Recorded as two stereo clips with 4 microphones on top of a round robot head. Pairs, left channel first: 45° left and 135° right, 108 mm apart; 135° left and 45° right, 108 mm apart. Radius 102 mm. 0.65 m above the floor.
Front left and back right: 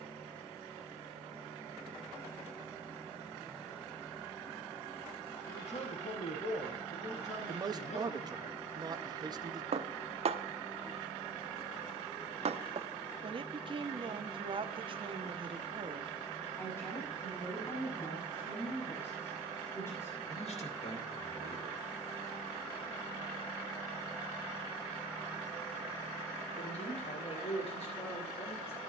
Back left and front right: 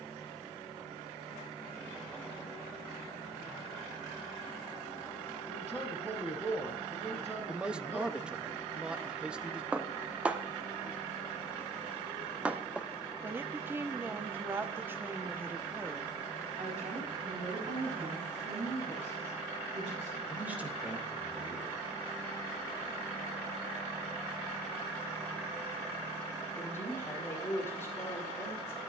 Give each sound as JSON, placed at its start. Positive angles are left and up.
{"t": 5.5, "sound": "a man speaking", "azimuth_deg": 40, "distance_m": 6.5}
{"t": 7.5, "sound": "a man speaking", "azimuth_deg": -120, "distance_m": 0.6}
{"t": 9.7, "sound": "dishes clattering", "azimuth_deg": -120, "distance_m": 0.7}
{"t": 13.2, "sound": "a woman speaking", "azimuth_deg": -110, "distance_m": 0.9}
{"t": 16.6, "sound": "a woman speaking", "azimuth_deg": -25, "distance_m": 8.0}
{"t": 20.3, "sound": "a man speaking", "azimuth_deg": 35, "distance_m": 3.5}
{"t": 26.6, "sound": "a woman speaking", "azimuth_deg": 65, "distance_m": 6.0}